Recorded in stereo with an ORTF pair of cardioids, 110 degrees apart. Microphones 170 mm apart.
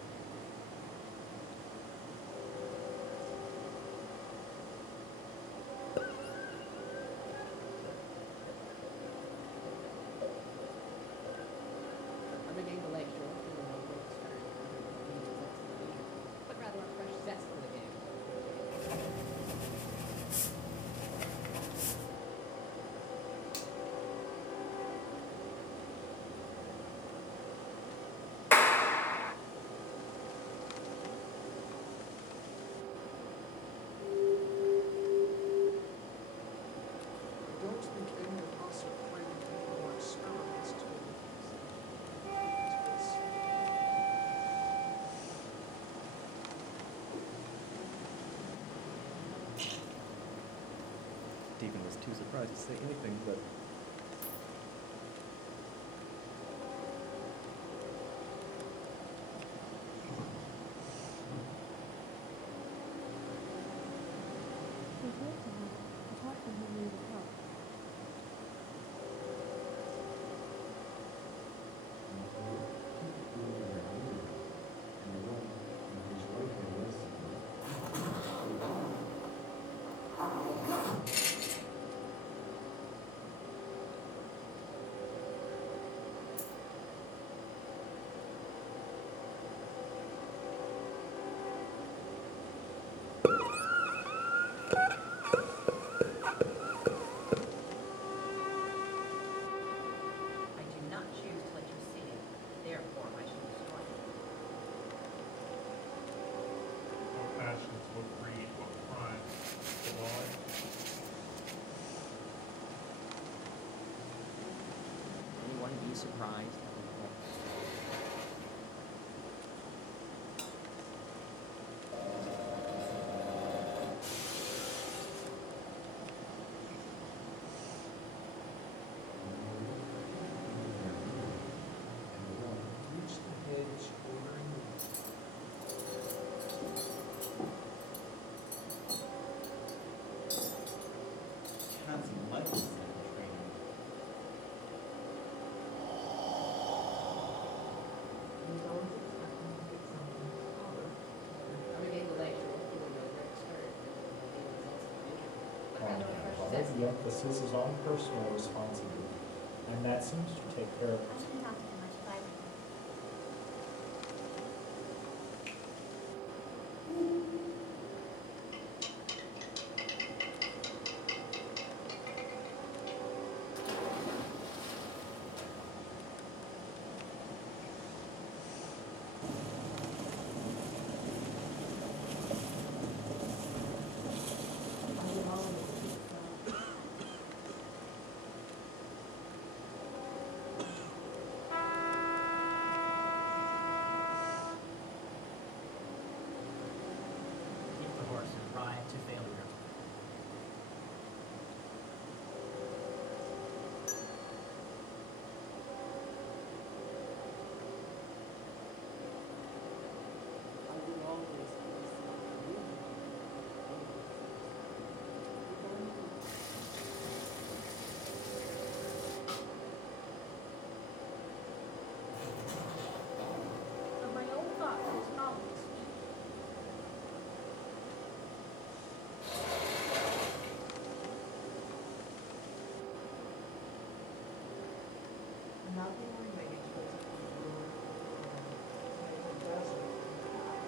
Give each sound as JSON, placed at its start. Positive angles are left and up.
{"t": 6.0, "sound": "a scream", "azimuth_deg": 60, "distance_m": 0.6}
{"t": 12.5, "sound": "a man speaking", "azimuth_deg": 5, "distance_m": 0.8}
{"t": 18.7, "sound": "writing", "azimuth_deg": 50, "distance_m": 1.0}
{"t": 23.5, "sound": "a finger snap", "azimuth_deg": 30, "distance_m": 3.5}
{"t": 28.5, "sound": "a clap", "azimuth_deg": 15, "distance_m": 0.8}
{"t": 34.0, "sound": "an alarm", "azimuth_deg": 50, "distance_m": 0.9}
{"t": 37.5, "sound": "a woman speaking", "azimuth_deg": 0, "distance_m": 1.7}
{"t": 42.2, "sound": "a flute", "azimuth_deg": -40, "distance_m": 0.5}
{"t": 47.1, "sound": "a cat meowing", "azimuth_deg": 70, "distance_m": 3.0}
{"t": 49.6, "sound": "a splash", "azimuth_deg": -40, "distance_m": 1.5}
{"t": 51.6, "sound": "a man speaking", "azimuth_deg": -60, "distance_m": 0.8}
{"t": 54.2, "sound": "a dropped coin", "azimuth_deg": 0, "distance_m": 3.5}
{"t": 60.0, "sound": "a crack", "azimuth_deg": 45, "distance_m": 3.0}
{"t": 65.0, "sound": "a woman speaking", "azimuth_deg": -15, "distance_m": 0.6}
{"t": 72.1, "sound": "a man speaking", "azimuth_deg": 0, "distance_m": 2.0}
{"t": 77.6, "sound": "a zipper", "azimuth_deg": 10, "distance_m": 3.5}
{"t": 81.1, "sound": "a rattle", "azimuth_deg": 65, "distance_m": 1.2}
{"t": 86.4, "sound": "a dropped coin", "azimuth_deg": 0, "distance_m": 3.5}
{"t": 93.2, "sound": "a scream", "azimuth_deg": -10, "distance_m": 0.7}
{"t": 97.8, "sound": "a violin", "azimuth_deg": 40, "distance_m": 6.0}
{"t": 100.6, "sound": "a woman speaking", "azimuth_deg": 5, "distance_m": 3.5}
{"t": 107.1, "sound": "a man speaking", "azimuth_deg": 20, "distance_m": 4.5}
{"t": 109.3, "sound": "crumpling", "azimuth_deg": -65, "distance_m": 0.6}
{"t": 115.3, "sound": "a man speaking", "azimuth_deg": 20, "distance_m": 0.7}
{"t": 117.2, "sound": "a sliding door", "azimuth_deg": 45, "distance_m": 6.5}
{"t": 120.4, "sound": "a bell", "azimuth_deg": 5, "distance_m": 0.7}
{"t": 121.9, "sound": "a drill", "azimuth_deg": 65, "distance_m": 4.0}
{"t": 124.0, "sound": "breaking glass", "azimuth_deg": 40, "distance_m": 2.0}
{"t": 129.2, "sound": "a man speaking", "azimuth_deg": 15, "distance_m": 4.0}
{"t": 132.8, "sound": "a man speaking", "azimuth_deg": 40, "distance_m": 3.5}
{"t": 134.8, "sound": "cutlery clinking", "azimuth_deg": 10, "distance_m": 2.5}
{"t": 141.7, "sound": "a woman speaking", "azimuth_deg": 60, "distance_m": 4.5}
{"t": 145.7, "sound": "breathing", "azimuth_deg": -65, "distance_m": 1.6}
{"t": 148.4, "sound": "a woman speaking", "azimuth_deg": 15, "distance_m": 4.0}
{"t": 151.7, "sound": "a man speaking", "azimuth_deg": 60, "distance_m": 2.0}
{"t": 155.8, "sound": "a man speaking", "azimuth_deg": 40, "distance_m": 3.5}
{"t": 161.1, "sound": "a woman speaking", "azimuth_deg": 10, "distance_m": 3.5}
{"t": 165.5, "sound": "a finger snap", "azimuth_deg": 10, "distance_m": 5.0}
{"t": 166.8, "sound": "a shout", "azimuth_deg": 0, "distance_m": 3.5}
{"t": 168.5, "sound": "cutlery clinking", "azimuth_deg": 30, "distance_m": 4.0}
{"t": 173.6, "sound": "a splash", "azimuth_deg": 25, "distance_m": 2.0}
{"t": 179.2, "sound": "boiling", "azimuth_deg": -35, "distance_m": 1.1}
{"t": 185.0, "sound": "a woman speaking", "azimuth_deg": 45, "distance_m": 4.5}
{"t": 186.4, "sound": "a cough", "azimuth_deg": -35, "distance_m": 0.6}
{"t": 191.5, "sound": "a trumpet", "azimuth_deg": 35, "distance_m": 4.0}
{"t": 197.8, "sound": "a man speaking", "azimuth_deg": -15, "distance_m": 2.5}
{"t": 203.9, "sound": "a bell", "azimuth_deg": 40, "distance_m": 4.0}
{"t": 210.7, "sound": "a woman speaking", "azimuth_deg": -40, "distance_m": 1.4}
{"t": 216.2, "sound": "boiling", "azimuth_deg": 25, "distance_m": 3.5}
{"t": 219.3, "sound": "a snare drum", "azimuth_deg": 40, "distance_m": 1.7}
{"t": 222.1, "sound": "a zipper", "azimuth_deg": 60, "distance_m": 4.0}
{"t": 224.0, "sound": "a woman speaking", "azimuth_deg": 20, "distance_m": 6.0}
{"t": 229.2, "sound": "a sliding door", "azimuth_deg": 45, "distance_m": 2.5}
{"t": 235.6, "sound": "a woman speaking", "azimuth_deg": 35, "distance_m": 4.5}